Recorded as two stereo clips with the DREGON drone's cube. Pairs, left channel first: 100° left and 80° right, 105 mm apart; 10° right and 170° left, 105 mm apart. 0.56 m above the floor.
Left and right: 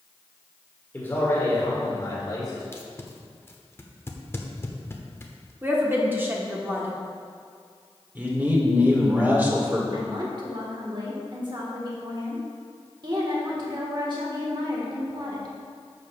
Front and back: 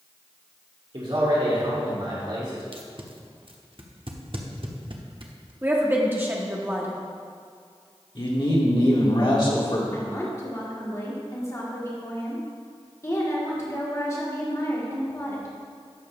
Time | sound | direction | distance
0.9 | a man speaking | 165° left | 1.9 m
2.7 | tape being pulled | 160° left | 0.9 m
5.6 | a woman speaking | 135° right | 1.3 m
8.2 | a man speaking | 10° right | 1.9 m
9.9 | a woman speaking | 60° right | 1.7 m